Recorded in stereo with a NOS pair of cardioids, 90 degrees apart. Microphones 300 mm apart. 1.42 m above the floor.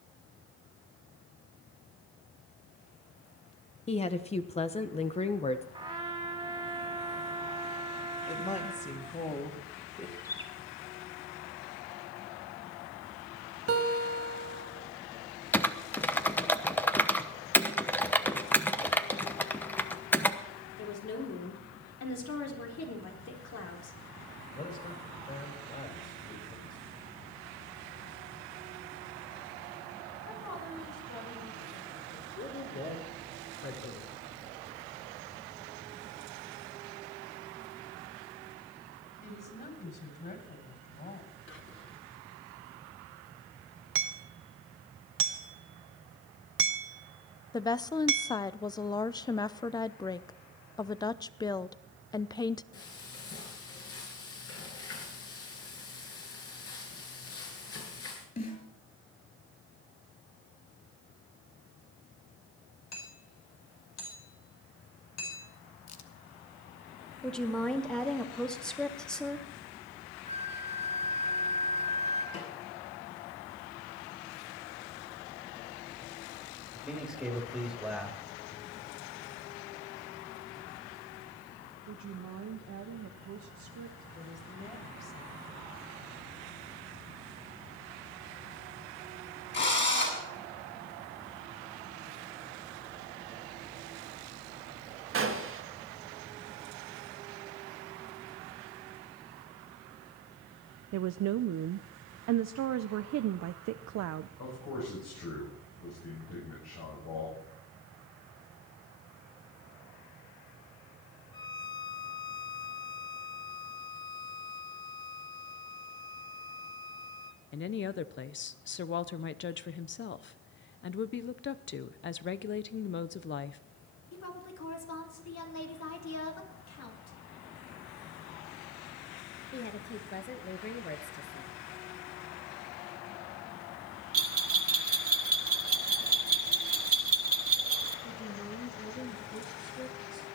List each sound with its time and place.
3.9 s a woman speaking: 20° left, 1.0 m
5.7 s a trumpet: 15° right, 2.5 m
8.3 s a woman speaking: 25° left, 3 m
10.2 s a bird: 10° left, 3 m
13.7 s a guitar: 50° right, 2.5 m
15.5 s typing on a keyboard: 5° left, 1.0 m
20.8 s a woman speaking: 55° left, 4 m
24.6 s a man speaking: 25° left, 5.5 m
30.2 s a woman speaking: 65° left, 7.5 m
32.4 s a man speaking: 40° left, 3.5 m
39.2 s a woman speaking: 35° left, 7.5 m
41.5 s whispering: 45° left, 4.5 m
44.0 s hammering: 45° right, 1.4 m
47.5 s a woman speaking: 15° left, 0.6 m
52.7 s frying: 50° left, 8 m
58.4 s a snare drum: 30° left, 6.5 m
62.9 s hammering: 60° left, 5 m
65.9 s a crack: 60° left, 1.4 m
67.2 s a woman speaking: straight ahead, 2 m
70.3 s a flute: 20° left, 3 m
72.3 s a snare drum: 45° left, 8.5 m
76.7 s a man speaking: straight ahead, 3 m
81.9 s a woman speaking: 70° right, 1.3 m
84.1 s a woman speaking: 55° left, 5 m
89.5 s a drill: 40° left, 7 m
95.1 s a gunshot: 45° right, 1.8 m
100.9 s a woman speaking: 65° right, 0.5 m
104.4 s a man speaking: 65° left, 7 m
111.3 s a violin: 15° left, 1.2 m
117.5 s a woman speaking: 40° left, 0.9 m
124.1 s a woman speaking: 55° left, 3.5 m
129.5 s a woman speaking: 35° left, 1.3 m
134.1 s a bell: 55° right, 1.9 m
138.0 s a woman speaking: 45° left, 2.5 m